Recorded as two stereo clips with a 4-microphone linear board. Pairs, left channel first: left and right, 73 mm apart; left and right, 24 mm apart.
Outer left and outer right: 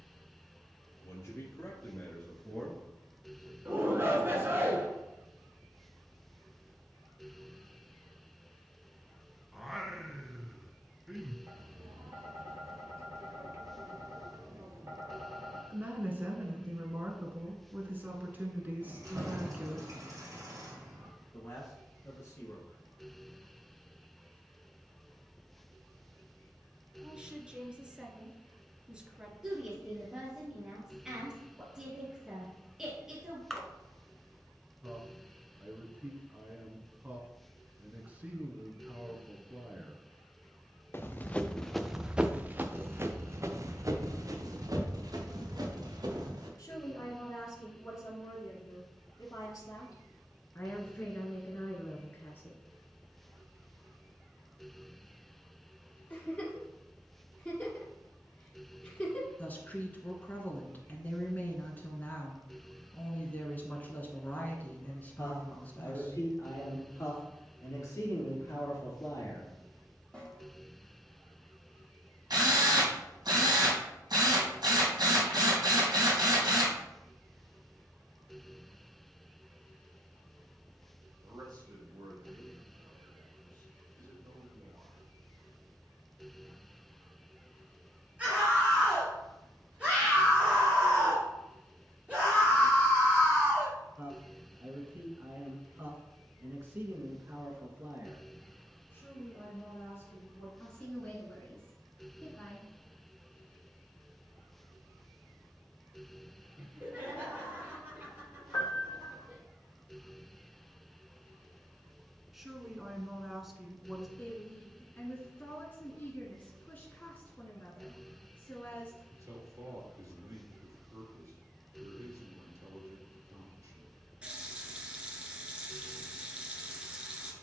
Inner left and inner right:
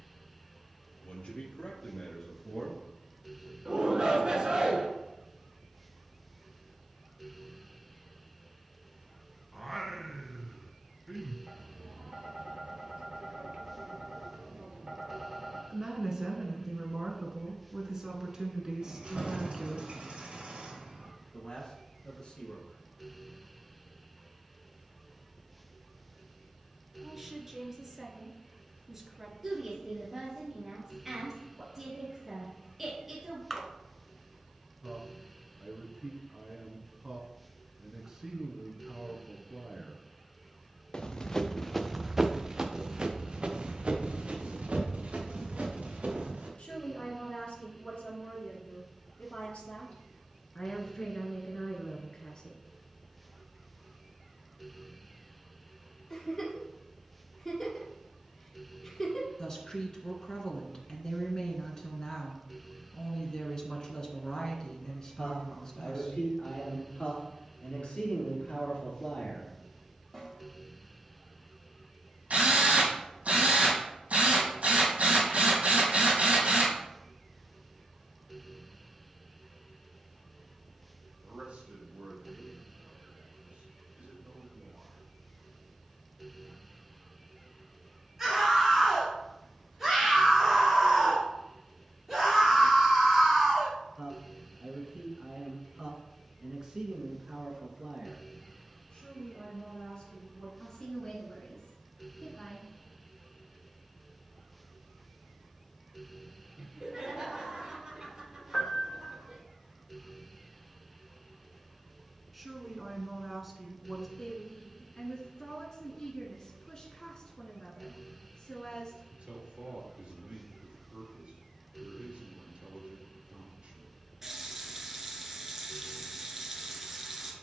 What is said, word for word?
One to be correct in matters of form. The man is eminently remarkable, with his opportunities miraculous. The last of the Sea Rover. Why should James the Second, who's correct? Dubiously the person in Acts, and what do you think, sir? It, it's a... Puff, I repeat, I am Puff, an exceedingly powerful flyer. Surely I am not asking what is unworthy of you, if I ask that. I am afraid I make an idol of you, Cassie. Thus creeds were prevalent, and they remain until now. Only there is much less variety than is found amongst us. I repeat, I am Puff, an exceedingly powerful flyer. Arrested worthy. Is it known more? Puff, I repeat, I am Puff, an exceedingly powerful flyer. Surely I am not asking what... Tossing away the worries. Goodbye. Surely I am not asking what is... They lead, and with frolicsome eagerness push past one another, so as... Until thought is linked with purpose, there is more intelligent accomplishment.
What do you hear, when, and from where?
1.0 s a man speaking: 45° left (ahead or behind), 3 m; by 3.5 s 30° right (ahead or behind), 2 m
3.6 s a shout: 30° right (ahead or behind), 1.2 m
9.5 s singing: centre (ahead or behind), 0.6 m
11.5 s tapping: 45° right (ahead or behind), 1.6 m
15.7 s a woman speaking: 25° right (ahead or behind), 1.1 m
18.8 s keys jangling: 50° right (ahead or behind), 1.9 m
21.3 s a man speaking: 30° left (ahead or behind), 1.9 m
27.0 s a woman speaking: 15° right (ahead or behind), 1.5 m
29.4 s a woman speaking: 10° right (ahead or behind), 2.5 m
33.5 s a splash: 5° left (ahead or behind), 1.1 m
34.8 s a man speaking: 20° right (ahead or behind), 1.1 m
40.9 s running footsteps: 30° left (ahead or behind), 0.8 m; by 46.5 s 65° right (ahead or behind), 2.5 m
46.6 s a woman speaking: 60° left (ahead or behind), 3 m
50.5 s a woman speaking: 30° left (ahead or behind), 1.5 m
56.1 s a giggle: 20° left (ahead or behind), 2.5 m
59.4 s a woman speaking: 25° left (ahead or behind), 1.4 m
65.2 s a man speaking: 50° left (ahead or behind), 2.5 m
70.1 s a snare drum: 10° left (ahead or behind), 2.5 m
72.3 s a drill: 70° right (ahead or behind), 3 m
81.2 s a man speaking: 60° right (ahead or behind), 3.5 m
88.2 s a scream: 20° right (ahead or behind), 3 m
94.0 s a man speaking: 30° right (ahead or behind), 1.6 m
98.9 s a woman speaking: 35° left (ahead or behind), 3 m
100.6 s a woman speaking: 15° left (ahead or behind), 1.8 m
106.6 s laughter: 25° right (ahead or behind), 3.5 m
108.5 s a piano: 70° left (ahead or behind), 2.5 m
112.3 s a woman speaking: 5° right (ahead or behind), 1.1 m
114.2 s a woman speaking: 25° left (ahead or behind), 1.1 m
119.1 s a man speaking: 45° right (ahead or behind), 3 m
124.2 s a running tap: 15° right (ahead or behind), 1.3 m